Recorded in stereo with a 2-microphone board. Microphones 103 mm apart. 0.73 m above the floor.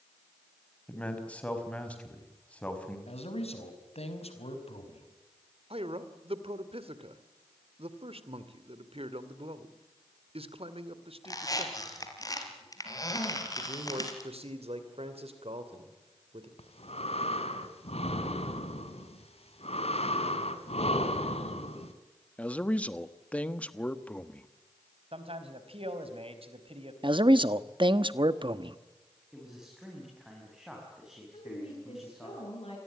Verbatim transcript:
It meant self-mastery, self. As a result, things were booming. Ira, the Protopitheca, the first monkey that appeared on the globe, is climbing up the steep ascent. The DreamWorks proceeds like Francis Galton with As a result, things were booming. Sometimes an appeal is made to the pity of... As a result, things were booming. It was a strange kind of shock that she experienced when she saw...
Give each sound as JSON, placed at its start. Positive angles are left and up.
{"t": 0.9, "sound": "a man speaking", "side_deg": 10, "distance_m": 5.0}
{"t": 3.1, "sound": "a man speaking", "side_deg": 75, "distance_m": 5.0}
{"t": 5.7, "sound": "a man speaking", "side_deg": -65, "distance_m": 2.0}
{"t": 11.2, "sound": "a squeak", "side_deg": 35, "distance_m": 4.0}
{"t": 13.6, "sound": "a man speaking", "side_deg": -70, "distance_m": 3.0}
{"t": 16.6, "sound": "breathing", "side_deg": 75, "distance_m": 2.5}
{"t": 22.4, "sound": "a man speaking", "side_deg": 15, "distance_m": 1.2}
{"t": 25.1, "sound": "a man speaking", "side_deg": -65, "distance_m": 4.0}
{"t": 27.0, "sound": "a man speaking", "side_deg": -50, "distance_m": 1.2}
{"t": 29.3, "sound": "a man speaking", "side_deg": -5, "distance_m": 6.5}
{"t": 31.3, "sound": "a woman speaking", "side_deg": 60, "distance_m": 10.0}